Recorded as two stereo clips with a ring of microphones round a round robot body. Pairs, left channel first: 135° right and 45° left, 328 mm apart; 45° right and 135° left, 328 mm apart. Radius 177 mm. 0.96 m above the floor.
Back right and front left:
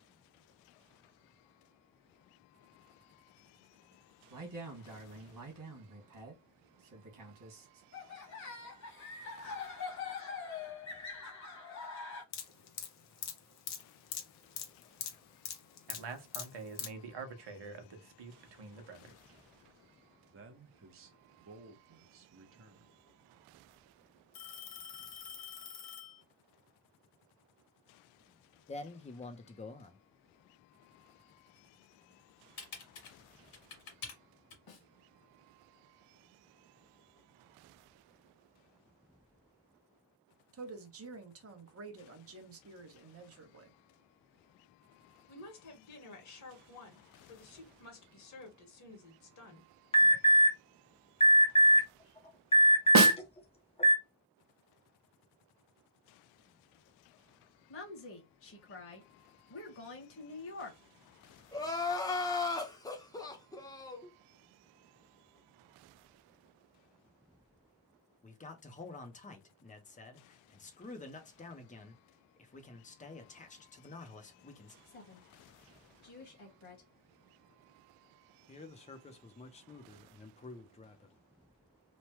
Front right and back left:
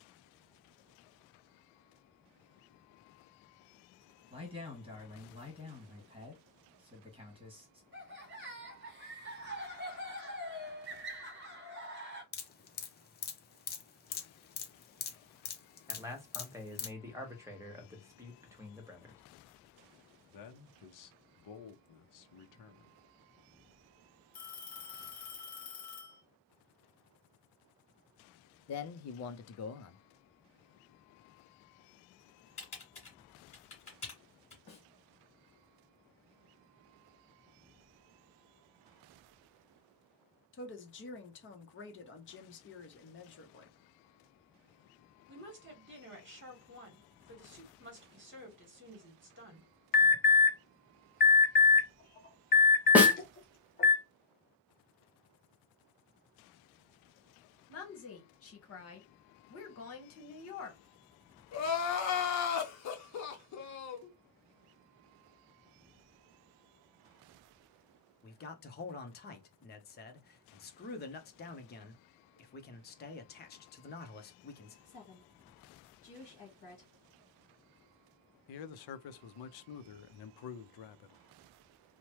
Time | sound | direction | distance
4.3 | a man speaking | 60° left | 1.6 m
7.9 | laughter | 170° right | 1.7 m
12.3 | dripping | 105° right | 0.7 m
15.9 | a man speaking | 55° left | 0.9 m
20.3 | a man speaking | 10° right | 0.7 m
24.3 | a phone ringing | 110° right | 1.0 m
28.7 | a man speaking | 70° right | 0.6 m
32.6 | typing on a keyboard | 115° right | 1.6 m
34.7 | a snare drum | 115° right | 1.7 m
40.5 | a woman speaking | 5° left | 0.9 m
45.3 | a woman speaking | 170° right | 1.4 m
49.9 | an alarm | 80° right | 0.9 m
53.0 | a snare drum | 50° left | 0.8 m
57.7 | a woman speaking | 90° right | 1.2 m
61.5 | crying | 60° right | 0.8 m
68.2 | a man speaking | 85° right | 0.8 m
74.8 | a woman speaking | 95° right | 1.2 m
78.5 | a man speaking | 65° right | 0.6 m